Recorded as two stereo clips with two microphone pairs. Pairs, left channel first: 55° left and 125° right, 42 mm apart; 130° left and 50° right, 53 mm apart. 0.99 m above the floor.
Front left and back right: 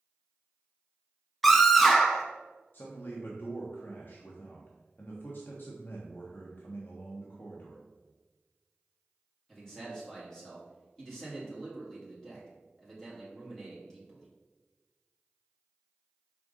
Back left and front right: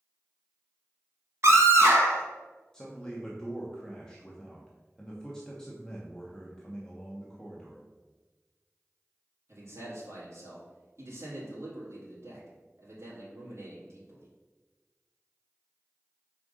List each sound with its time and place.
1.4 s a scream: 30° right, 1.2 m
2.7 s a man speaking: 55° left, 0.9 m
9.5 s a man speaking: 20° right, 2 m